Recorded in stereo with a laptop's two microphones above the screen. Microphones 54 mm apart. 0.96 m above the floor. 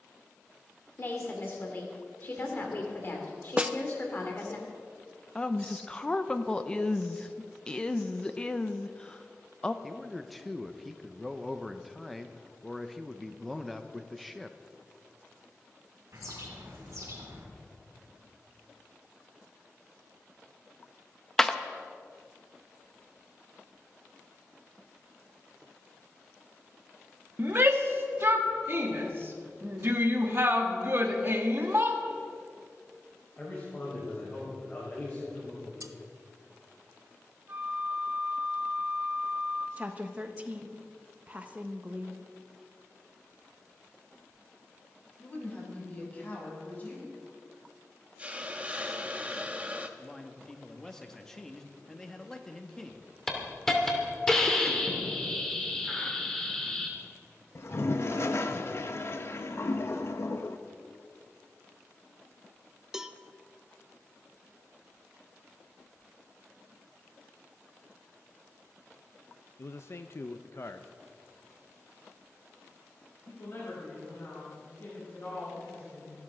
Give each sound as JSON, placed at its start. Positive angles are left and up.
{"t": 1.0, "sound": "a woman speaking", "side_deg": 40, "distance_m": 2.5}
{"t": 3.6, "sound": "a snare drum", "side_deg": -25, "distance_m": 0.8}
{"t": 5.3, "sound": "a woman speaking", "side_deg": 15, "distance_m": 0.6}
{"t": 9.8, "sound": "a man speaking", "side_deg": 0, "distance_m": 1.0}
{"t": 16.1, "sound": "a bird", "side_deg": -80, "distance_m": 3.5}
{"t": 21.4, "sound": "a clap", "side_deg": 10, "distance_m": 0.5}
{"t": 27.4, "sound": "a shout", "side_deg": -45, "distance_m": 1.3}
{"t": 33.4, "sound": "a man speaking", "side_deg": 30, "distance_m": 5.0}
{"t": 35.8, "sound": "cutlery clinking", "side_deg": -75, "distance_m": 0.7}
{"t": 37.5, "sound": "a flute", "side_deg": -40, "distance_m": 1.6}
{"t": 39.8, "sound": "a woman speaking", "side_deg": -30, "distance_m": 1.3}
{"t": 45.2, "sound": "a woman speaking", "side_deg": 30, "distance_m": 6.5}
{"t": 48.2, "sound": "a hiss", "side_deg": -25, "distance_m": 1.1}
{"t": 50.0, "sound": "a man speaking", "side_deg": 10, "distance_m": 1.8}
{"t": 53.3, "sound": "a hiss", "side_deg": 10, "distance_m": 3.0}
{"t": 57.5, "sound": "a toilet flushing", "side_deg": 50, "distance_m": 0.9}
{"t": 62.9, "sound": "a cowbell", "side_deg": -10, "distance_m": 0.7}
{"t": 69.6, "sound": "a man speaking", "side_deg": 50, "distance_m": 0.6}
{"t": 73.3, "sound": "a woman speaking", "side_deg": 40, "distance_m": 6.5}